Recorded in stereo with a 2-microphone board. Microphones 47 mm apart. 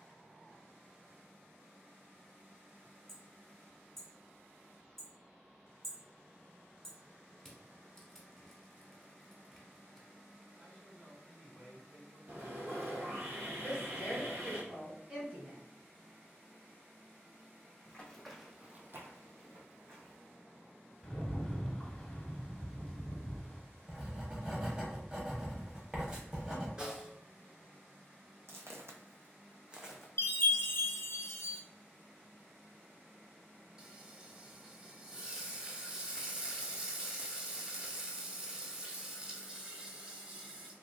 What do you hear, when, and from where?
3.1 s hammering: 10° left (ahead or behind), 0.6 m
7.4 s crushing: 5° left (ahead or behind), 0.8 m
10.6 s a man speaking: 20° right (ahead or behind), 1.5 m
12.3 s sawing: 65° right (ahead or behind), 1.3 m
13.6 s a woman speaking: 15° right (ahead or behind), 1.5 m
17.9 s running footsteps: 20° left (ahead or behind), 1.0 m; by 20.2 s 75° right (ahead or behind), 1.5 m
21.0 s a rattle: 10° left (ahead or behind), 0.9 m
23.9 s writing: 10° right (ahead or behind), 0.8 m
26.8 s a snare drum: 20° right (ahead or behind), 0.9 m
28.5 s footsteps: 70° right (ahead or behind), 0.7 m; by 30.1 s 5° right (ahead or behind), 0.7 m
30.2 s a chime: 70° left (ahead or behind), 0.6 m
33.8 s frying: 15° right (ahead or behind), 0.8 m